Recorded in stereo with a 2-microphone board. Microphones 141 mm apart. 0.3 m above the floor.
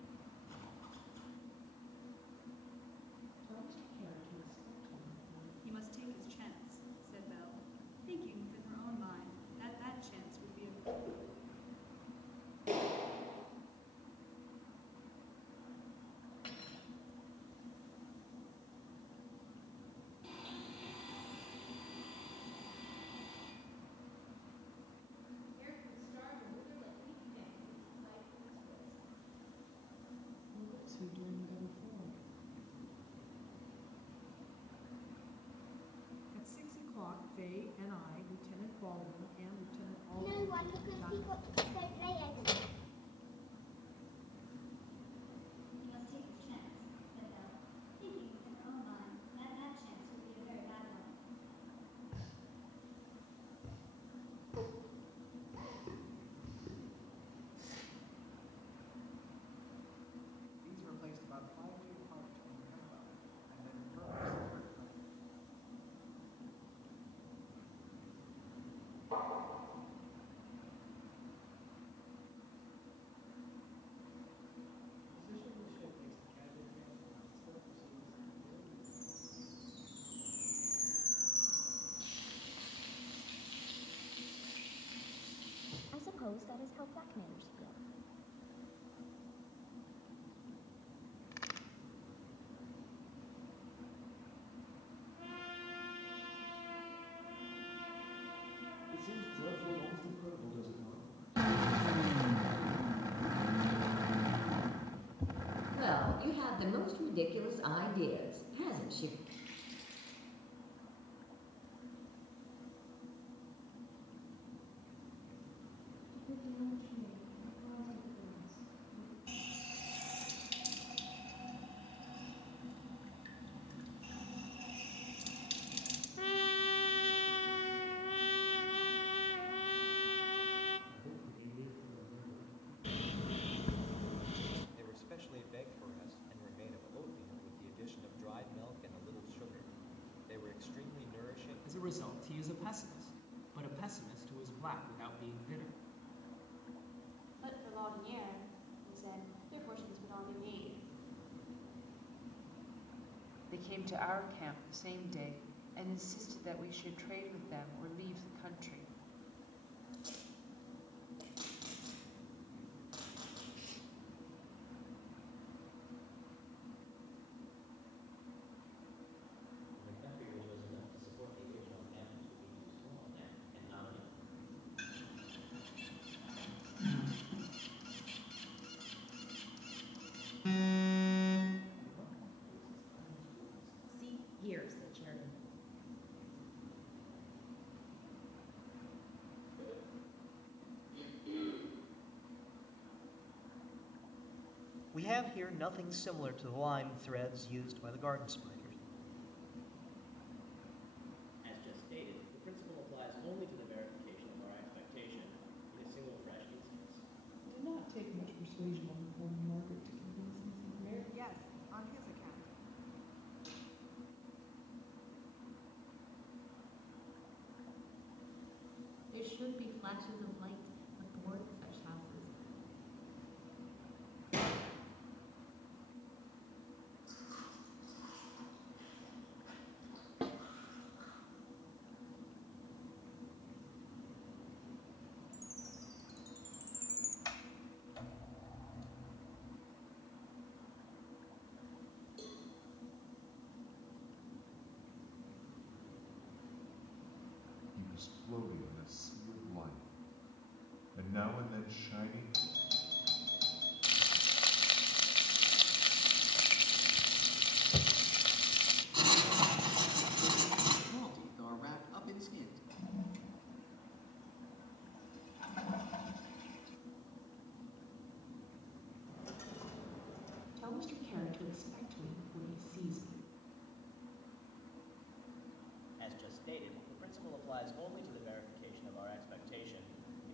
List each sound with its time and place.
0.5 s a zipper: 20° left (ahead or behind), 4 m
3.4 s a woman speaking: 80° right, 9.5 m
5.6 s a woman speaking: 55° right (ahead or behind), 2.5 m
10.8 s a whoosh: 5° left (ahead or behind), 8 m
12.7 s a clap: 75° right (ahead or behind), 3.5 m
16.4 s cutlery clinking: 40° left (ahead or behind), 2.0 m
20.2 s a blender: 5° right (ahead or behind), 3 m
25.6 s a woman speaking: 25° right (ahead or behind), 5 m
30.5 s a woman speaking: 55° right (ahead or behind), 3.5 m
36.3 s a woman speaking: 5° left (ahead or behind), 3 m
40.1 s a child speaking: 35° left (ahead or behind), 0.6 m
45.8 s a woman speaking: 50° left (ahead or behind), 9.5 m
52.1 s a pop: 60° right (ahead or behind), 7 m
57.6 s tearing paper: 65° right (ahead or behind), 4.5 m
60.6 s a man speaking: 45° right (ahead or behind), 2.5 m
63.9 s a whoosh: 50° right (ahead or behind), 4 m
69.1 s tapping: 30° right (ahead or behind), 6.5 m
75.1 s a man speaking: 75° right (ahead or behind), 6 m
78.8 s a chime: 30° right (ahead or behind), 4.5 m
82.0 s frying: 35° right (ahead or behind), 5.5 m
85.9 s a woman speaking: 25° left (ahead or behind), 1.3 m
91.3 s a crack: 20° left (ahead or behind), 0.7 m
95.2 s a trumpet: 55° right (ahead or behind), 5 m
98.9 s a man speaking: centre (ahead or behind), 8 m
101.4 s a drill: 30° right (ahead or behind), 1.0 m
105.8 s a woman speaking: 40° right (ahead or behind), 3.5 m
109.3 s a rattle: 80° right, 9.5 m
116.1 s a woman speaking: 30° left (ahead or behind), 3 m
119.3 s a running tap: 50° right (ahead or behind), 1.5 m
126.2 s a trumpet: 70° left (ahead or behind), 0.7 m
130.9 s a man speaking: 45° right (ahead or behind), 7 m
132.8 s a bird: 60° left (ahead or behind), 0.6 m
134.8 s a man speaking: 5° left (ahead or behind), 1.2 m
141.7 s a man speaking: 5° right (ahead or behind), 2.5 m
147.4 s a woman speaking: 40° right (ahead or behind), 2.5 m
153.5 s a woman speaking: 25° right (ahead or behind), 1.6 m
159.9 s tape being pulled: 35° right (ahead or behind), 4 m
163.5 s tearing paper: 75° right (ahead or behind), 1.4 m
169.8 s a man speaking: 70° right (ahead or behind), 9 m
174.8 s a bird: 5° left (ahead or behind), 2.5 m
180.4 s an alarm: 5° left (ahead or behind), 5 m
181.8 s a man speaking: centre (ahead or behind), 9 m
183.9 s a woman speaking: centre (ahead or behind), 4 m
189.6 s laughter: 25° right (ahead or behind), 6.5 m
190.9 s throat clearing: 50° right (ahead or behind), 7.5 m
194.9 s a man speaking: 5° left (ahead or behind), 1.0 m
201.4 s a man speaking: 70° right (ahead or behind), 4 m
207.4 s a woman speaking: 20° right (ahead or behind), 5 m
211.1 s a woman speaking: 20° right (ahead or behind), 2 m
213.4 s a snare drum: 50° right (ahead or behind), 7 m
219.1 s a woman speaking: 40° right (ahead or behind), 3.5 m
224.3 s a gunshot: 75° right (ahead or behind), 4 m
227.1 s chewing: 20° left (ahead or behind), 8.5 m
230.2 s a snare drum: 45° right (ahead or behind), 2 m
235.3 s a chime: 25° right (ahead or behind), 0.8 m
237.2 s a sliding door: 30° left (ahead or behind), 1.2 m
242.2 s a cowbell: 45° right (ahead or behind), 8 m
247.8 s a man speaking: 40° right (ahead or behind), 1.7 m
252.3 s a doorbell: 30° right (ahead or behind), 2.5 m
253.8 s frying: 40° left (ahead or behind), 0.5 m
258.9 s writing: 40° right (ahead or behind), 1.5 m
260.9 s a man speaking: 35° left (ahead or behind), 2.5 m
262.7 s a toilet flushing: 70° left (ahead or behind), 0.6 m
269.0 s a dropped coin: 20° left (ahead or behind), 1.7 m
270.6 s a woman speaking: 40° right (ahead or behind), 2.5 m
276.0 s a man speaking: 30° left (ahead or behind), 1.9 m